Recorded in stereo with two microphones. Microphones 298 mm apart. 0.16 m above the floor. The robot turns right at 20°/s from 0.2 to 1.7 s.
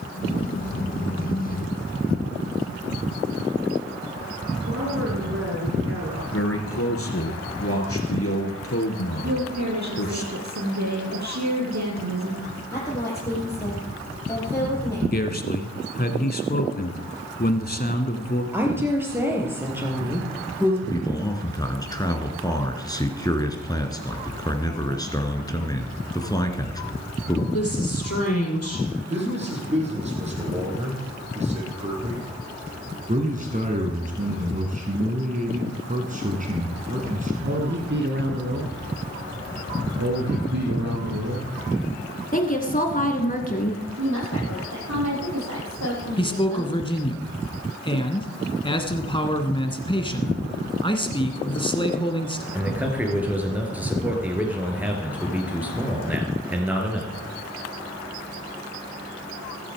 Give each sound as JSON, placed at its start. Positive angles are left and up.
{"t": 4.7, "sound": "a woman speaking", "side_deg": -50, "distance_m": 2.5}
{"t": 6.3, "sound": "a man speaking", "side_deg": 55, "distance_m": 3.0}
{"t": 9.2, "sound": "a woman speaking", "side_deg": -75, "distance_m": 4.0}
{"t": 12.7, "sound": "a woman speaking", "side_deg": 10, "distance_m": 4.5}
{"t": 15.1, "sound": "a man speaking", "side_deg": 35, "distance_m": 1.5}
{"t": 18.5, "sound": "a woman speaking", "side_deg": -10, "distance_m": 4.5}
{"t": 20.9, "sound": "a man speaking", "side_deg": 15, "distance_m": 2.0}
{"t": 27.5, "sound": "a woman speaking", "side_deg": 55, "distance_m": 4.5}
{"t": 29.1, "sound": "a man speaking", "side_deg": -25, "distance_m": 5.5}
{"t": 33.1, "sound": "a man speaking", "side_deg": -30, "distance_m": 1.8}
{"t": 37.4, "sound": "a man speaking", "side_deg": -40, "distance_m": 2.0}
{"t": 40.0, "sound": "a man speaking", "side_deg": -70, "distance_m": 6.0}
{"t": 42.3, "sound": "a woman speaking", "side_deg": 30, "distance_m": 2.0}
{"t": 44.0, "sound": "a woman speaking", "side_deg": -80, "distance_m": 7.0}
{"t": 46.2, "sound": "a man speaking", "side_deg": 20, "distance_m": 1.6}
{"t": 52.5, "sound": "a man speaking", "side_deg": -5, "distance_m": 3.5}